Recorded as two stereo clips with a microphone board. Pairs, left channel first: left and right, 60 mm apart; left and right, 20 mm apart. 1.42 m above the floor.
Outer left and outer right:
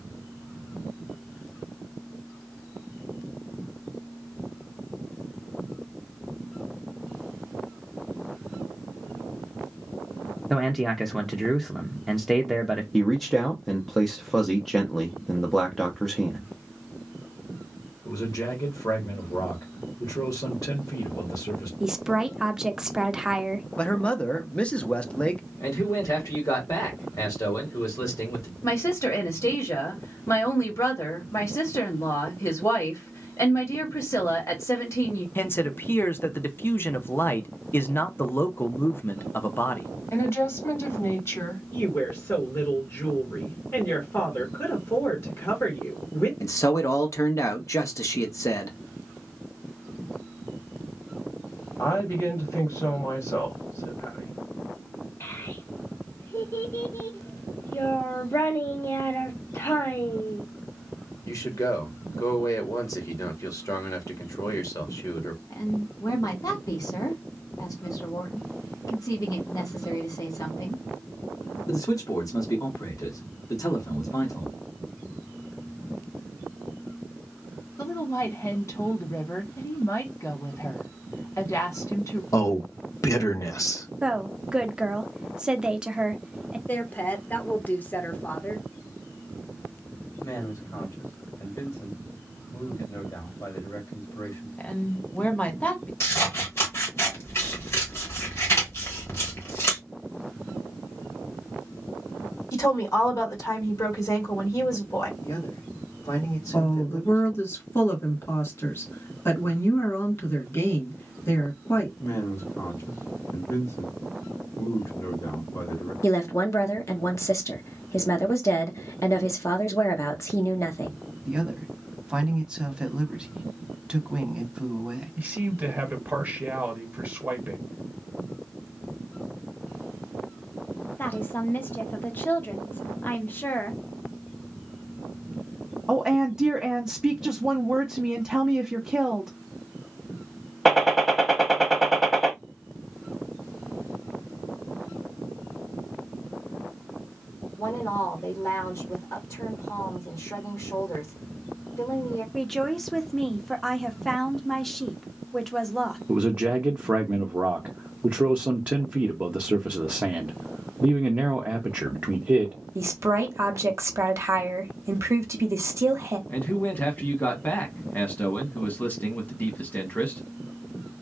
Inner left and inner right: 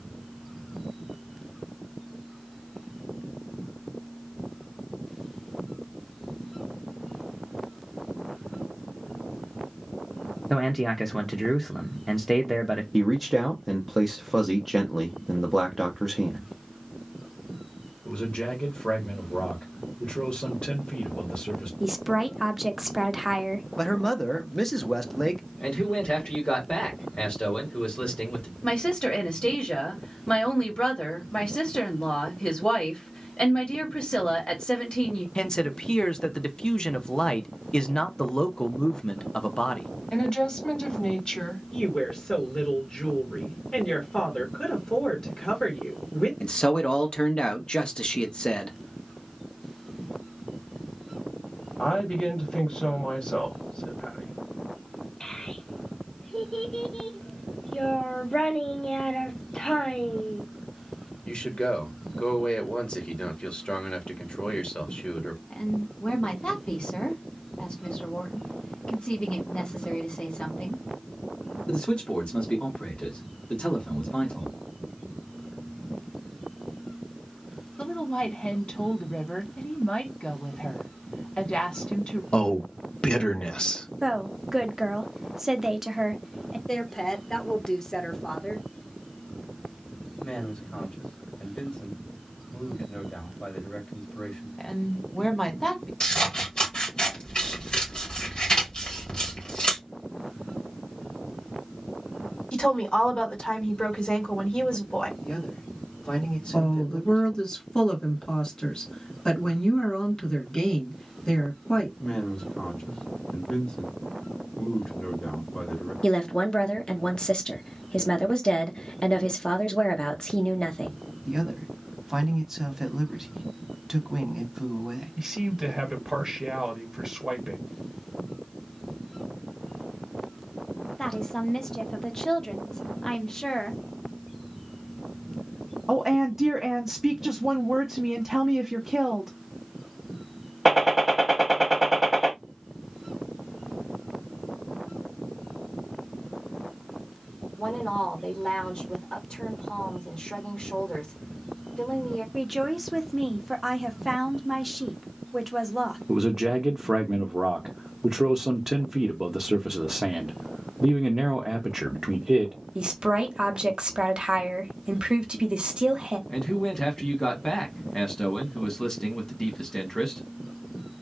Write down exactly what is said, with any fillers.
So Antiochus went to Jerusalem and stayed there but a He reached out and placed Fuzzy gently in the Black Doctor's hand. It was a jagged fragment of rock, which rose some ten feet above the surface. These bright objects sprouted higher. But her mother, Missus Westlake... And who went after you got back? Asked Owen, who was listening with... My sister Anastasia, my only brother, my sister-in-law, his wife, and my dear Priscilla at seventeen years... Hence it appears that the diffusion of light is not the local movement of a body. An adjustment of nature. You wear so little jewelry, and your father could afford to cover you with... And so it all turned out just as she had said. I begin to think so myself, said Patty. You're running out of time. You should go. Go away at once if you don't feel strong enough to control yourself, Shooter. And where might that be, sir? Asked Mister Wharton, conceiving it necessary to say something. The switchboards must be operated. The telephone was vital. The little white hen told the river that he might go with her, and asked him to... Oh, bitterness. Oh, good girl, said they to her. There, pet, that will do, said her father. The man was conscious, and Vincent, moved, no doubt, by the direct inspiration. And where might that be? He told me all about the time he broke his ankle when he was a boy. The other, finding it so... Oh, the world is full of impostors, but when you are on to their game, they are quite... The man was conscious, and Vincent, moved, no doubt, by the direct... He left one brother and one sister. His mother was dead, and of his father's whereabouts he knew nothing. The other, finding itself at liberty, took wing and flew away. He seemed to have a partiality for swiping. That is some mischief of the children's, I'm sure. Oh, Anne, dear Anne, speak just one word to me and tell me if you're killed. One and all, they lounged with upturned palms and shrugging shoulders, filling the air. Rejoice with me, for I have found my sheep, which was lost. It was a jagged fragment of rock, which rose some ten feet above the surface of the sand, leaving a narrow aperture between it... These bright objects sprouted higher, and proved to be the steel head... And who went after you got back? Asked Owen, who was listening with the deepest interest.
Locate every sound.
10.5 s a man speaking: centre (ahead or behind), 0.5 m
12.9 s a man speaking: 5° left (ahead or behind), 0.5 m
18.1 s a man speaking: 75° left (ahead or behind), 1.2 m
21.8 s a woman speaking: 5° right (ahead or behind), 0.6 m
23.8 s a man speaking: 20° left (ahead or behind), 0.6 m
25.6 s a man speaking: 75° left (ahead or behind), 2.0 m
28.6 s a woman speaking: 60° left (ahead or behind), 1.9 m
35.4 s a man speaking: 40° left (ahead or behind), 0.5 m
40.1 s a woman speaking: 50° left (ahead or behind), 1.5 m
41.7 s a woman speaking: 50° left (ahead or behind), 1.3 m
46.4 s a man speaking: 60° left (ahead or behind), 0.8 m
51.8 s a woman speaking: 75° left (ahead or behind), 1.4 m
55.2 s a child speaking: 50° left (ahead or behind), 1.4 m
61.2 s a man speaking: 75° left (ahead or behind), 1.1 m
65.5 s a woman speaking: 80° left, 1.1 m
71.7 s a man speaking: 80° left, 1.3 m
77.8 s a woman speaking: 65° left (ahead or behind), 1.4 m
82.3 s a man speaking: 65° left (ahead or behind), 0.6 m
84.0 s a woman speaking: 15° right (ahead or behind), 0.6 m
86.7 s a woman speaking: 30° left (ahead or behind), 0.9 m
90.2 s a man speaking: 80° left, 2 m
94.6 s a woman speaking: 20° left (ahead or behind), 1.0 m
96.0 s scissors: 50° left (ahead or behind), 1.8 m
102.5 s a woman speaking: 85° left, 1.7 m
105.2 s a man speaking: 85° left, 1.6 m
106.5 s a woman speaking: 45° left (ahead or behind), 1.7 m
112.0 s a man speaking: 55° left (ahead or behind), 2.0 m
116.0 s a woman speaking: 55° left (ahead or behind), 0.9 m
121.2 s a man speaking: 20° right (ahead or behind), 0.9 m
125.2 s a man speaking: 35° right (ahead or behind), 0.9 m
131.0 s a woman speaking: 35° left (ahead or behind), 0.8 m
135.9 s a woman speaking: 15° right (ahead or behind), 0.5 m
140.7 s a gunshot: centre (ahead or behind), 0.9 m
147.6 s a woman speaking: 55° left (ahead or behind), 1.4 m
152.3 s a woman speaking: centre (ahead or behind), 0.6 m
156.1 s a man speaking: 25° right (ahead or behind), 0.6 m
162.8 s a woman speaking: 55° right (ahead or behind), 0.8 m
166.3 s a man speaking: 30° left (ahead or behind), 1.2 m